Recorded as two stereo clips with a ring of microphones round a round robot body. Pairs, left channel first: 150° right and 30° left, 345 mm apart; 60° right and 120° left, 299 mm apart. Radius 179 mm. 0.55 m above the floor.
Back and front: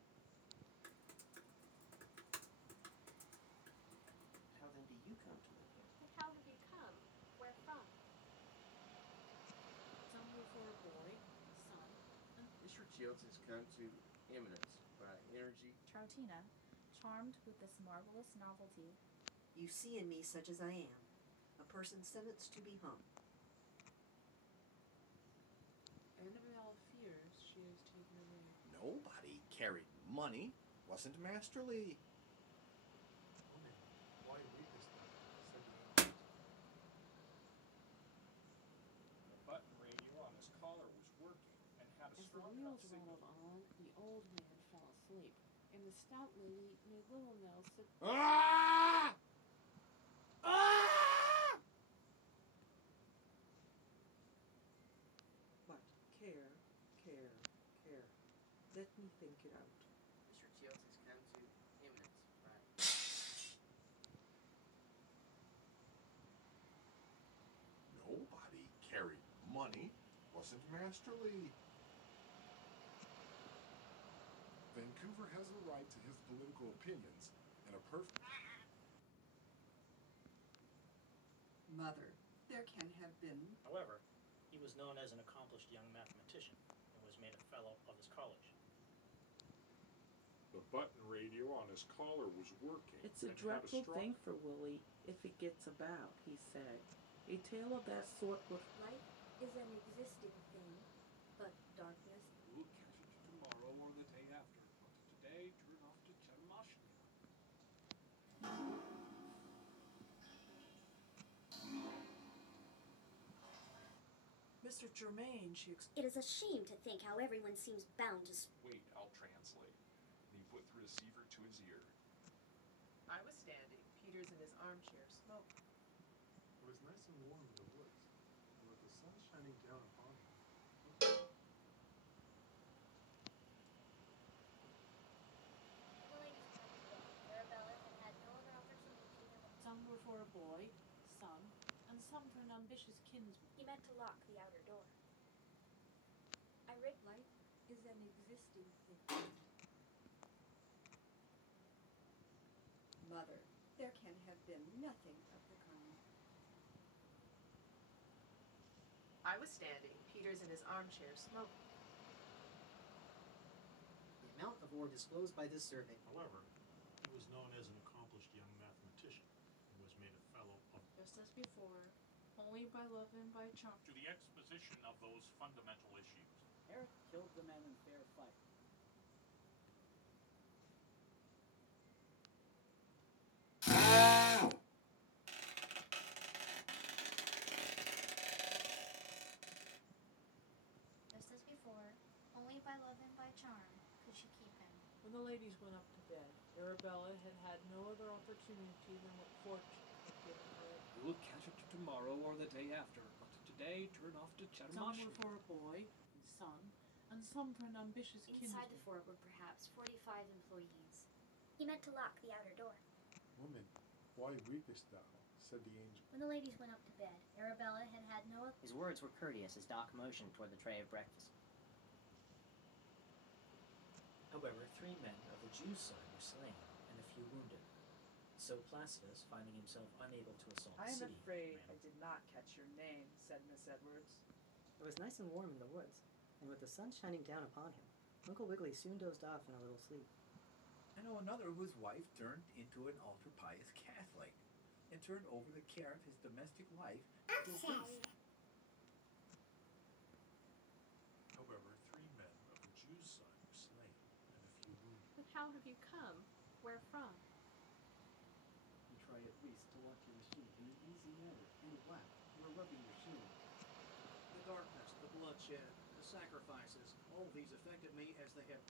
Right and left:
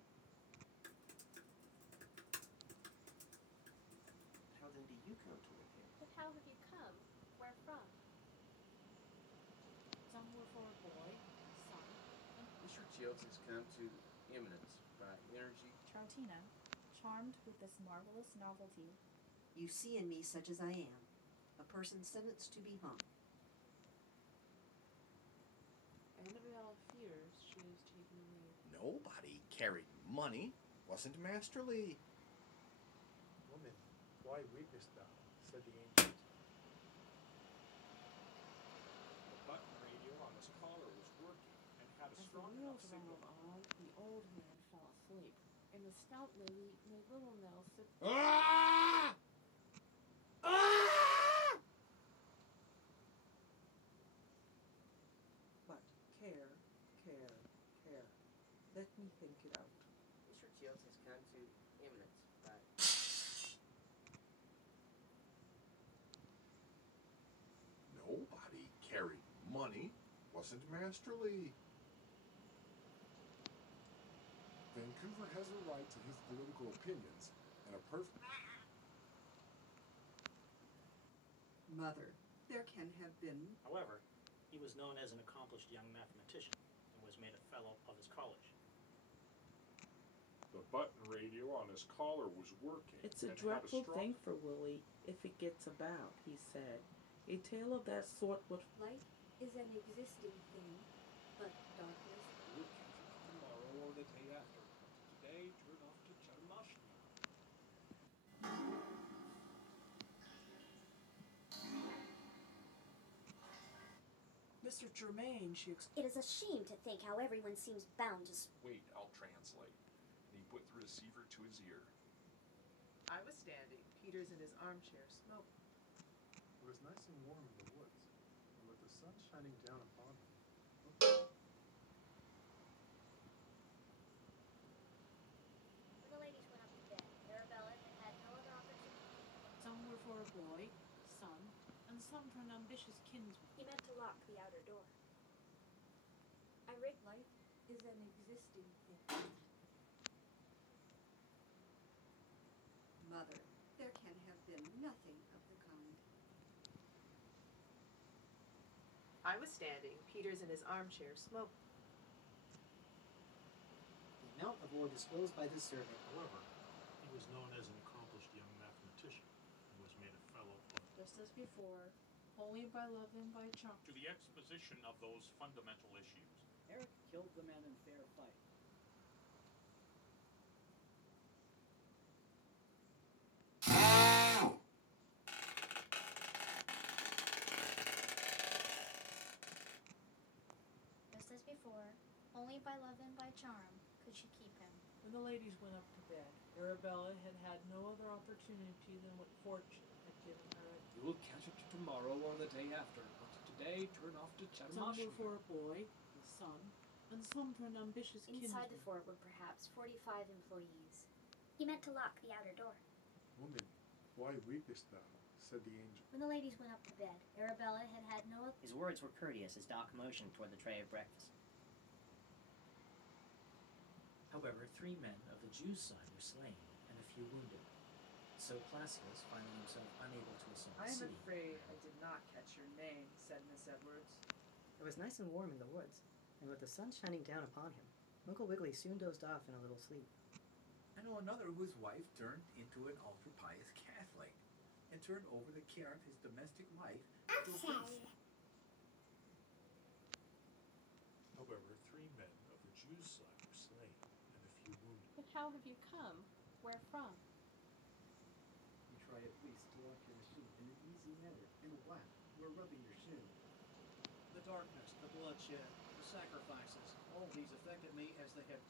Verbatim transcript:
How then do you come to live here? But how have you come? Where from? Some were for a boy, some. Mister Childs has come to eminence by energy. Troutina, charmed with this marvelous novelty. You see in me such as I am, a person sentenced to be hung. Annabelle fears she is taken away. Nobody carried money. Wasn't masterly. Woman, why witness that? Said the ancient. The button radio on his collar was working and had a As strong enough signal. On, the old man fell asleep, and the stout lady made little Nell sit. Ah! Ah! What? Care, care, care. Let me think it out. Mister Childs has come to eminence by... Nobody carried money. Wasn't masterly. Vancouver has a right to his political opinions, and a perfect... Mother, there can have been... However, he was known as an accomplished young mathematician, and was made a fellow of his college. The button radio on his collar was working. It's a dreadful thing for Willie if it gets about, he said. A tale of that sort would... Light is an existing thing, but darkness... We'll catch it tomorrow or the day after. Today, turn off to Chelmashnia. Mister Germain, she ex- It is a shame to think how everyone seems bound to... Wait, I'll translate. And he put the receiver to his ear. I was standing. Peter's in his armchair, smoking. It was nice and warm in the woods, and with the sun shining down upon him. The ladies were up there. Arabella had had no other opportunity. Some were for a boy, some, and some for an ambitious kinsman. He meant to lock the outer door. I read light is an existing thing. Mother, there can have been nothing of the kind. I was standing. Peter's in his armchair, smoking. The amount of ore disclosed by this survey, however, he was known as an accomplished young mathematician and was made a fellow of... Just as before, only by love and by charm. To the exposition of those fundamental issues. Eric killed the man in fair fight. Just as before, only by love and by charm could she keep him. When the ladies went up to bed, Arabella had had no other opportunity than what fortune had given her. We will catch it tomorrow or the day after, but today turn off to Chelmashnia. Some were for a boy, a son, and some for an ambitious kinsman. Inside the fort were perhaps forty-five employees. He meant to lock the outer door. Woman, why weepest thou? Said the angel. When the ladies went up to bed, Arabella had had no... His words were courteous as Doc motioned toward the tray of breakfast. However, three men of the Jews' side were slain, and a few wounded. So Placius, finding himself unable to assault the city... I am afraid I did not catch your name, said Miss Edwards. It was nice and warm in the woods, and with the sun shining down upon him, Uncle Wiggily soon dozed off in a little sleep. I know another whose wife turned into an ultra-pious Catholic, and turned over the care of his domestic life to a priest. However, three men of the Jews' side were slain, and a few wounded. But how have you come? Where from? You try at least to walk your machine in an easy manner, and what? We're rubbing your shin. The darkness, the bloodshed, the sacrifices, all these affected me as they have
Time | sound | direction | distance
0.8 | typing on a keyboard | 105° left | 1.2 m
4.5 | a man speaking | 90° right | 1.2 m
6.0 | a woman speaking | 40° left | 1.9 m
10.1 | a woman speaking | 120° right | 0.7 m
12.6 | a man speaking | 5° right | 1.4 m
15.9 | a woman speaking | 70° left | 0.7 m
19.6 | a woman speaking | 50° left | 1.7 m
26.2 | a woman speaking | 160° right | 0.7 m
28.6 | a man speaking | 20° right | 0.7 m
33.5 | a man speaking | 30° left | 1.8 m
36.0 | a door slam | 10° right | 0.6 m
39.3 | a man speaking | 10° right | 1.7 m
42.2 | a woman speaking | 130° right | 0.6 m
48.0 | a scream | 80° right | 0.7 m
50.4 | a scream | 30° left | 1.9 m
55.7 | a woman speaking | 120° right | 0.7 m
60.2 | a man speaking | 35° left | 2 m
62.8 | breaking glass | 115° left | 0.6 m
67.9 | a man speaking | 20° left | 1.5 m
74.7 | a man speaking | 45° left | 1.0 m
78.2 | a cat meowing | 40° left | 1.8 m
81.7 | a woman speaking | 40° left | 2.5 m
83.6 | a man speaking | 20° left | 1.6 m
90.5 | a man speaking | 140° right | 0.6 m
93.0 | a woman speaking | 15° right | 0.7 m
98.8 | a woman speaking | 5° right | 1.4 m
102.4 | a man speaking | 15° right | 1.5 m
108.3 | dripping | 105° left | 0.8 m
114.6 | a woman speaking | 10° right | 1.2 m
116.0 | a woman speaking | 130° right | 0.7 m
118.6 | a man speaking | 30° left | 2 m
123.1 | a woman speaking | 10° right | 1.3 m
126.6 | a man speaking | 35° left | 1.6 m
131.0 | a cowbell | 95° left | 0.6 m
136.0 | a woman speaking | 35° left | 1.9 m
139.6 | a woman speaking | 25° left | 2 m
143.6 | a woman speaking | 25° left | 1.7 m
147.0 | a woman speaking | 45° left | 1.3 m
149.1 | a gunshot | 150° right | 1.0 m
153.0 | a woman speaking | 140° left | 0.8 m
159.2 | a woman speaking | 35° left | 1.5 m
164.2 | a man speaking | straight ahead | 1.4 m
166.1 | a man speaking | 40° left | 2.5 m
171.0 | a woman speaking | 115° right | 0.8 m
173.8 | a man speaking | 30° left | 1.5 m
176.7 | a man speaking | 105° left | 0.8 m
183.6 | a drill | 155° left | 0.8 m
185.3 | a squeak | 10° left | 0.7 m
191.1 | a woman speaking | 30° left | 2.0 m
195.0 | a woman speaking | 90° right | 0.7 m
200.9 | a man speaking | 65° left | 0.9 m
204.7 | a woman speaking | 35° right | 1.3 m
208.3 | a woman speaking | 20° left | 1.5 m
211.6 | a woman speaking | 20° right | 1.0 m
213.4 | a man speaking | 85° right | 0.8 m
216.1 | a woman speaking | 15° right | 1.3 m
218.6 | a man speaking | 145° left | 0.6 m
224.3 | a man speaking | 100° left | 1.3 m
230.8 | a woman speaking | 80° left | 0.9 m
234.8 | a man speaking | 30° right | 0.7 m
241.0 | a man speaking | 150° left | 0.8 m
247.3 | a child speaking | 100° right | 0.8 m
251.3 | a man speaking | straight ahead | 2 m
255.2 | a woman speaking | 55° left | 0.9 m
258.9 | a man speaking | 165° left | 0.8 m
264.3 | a man speaking | 60° right | 1.1 m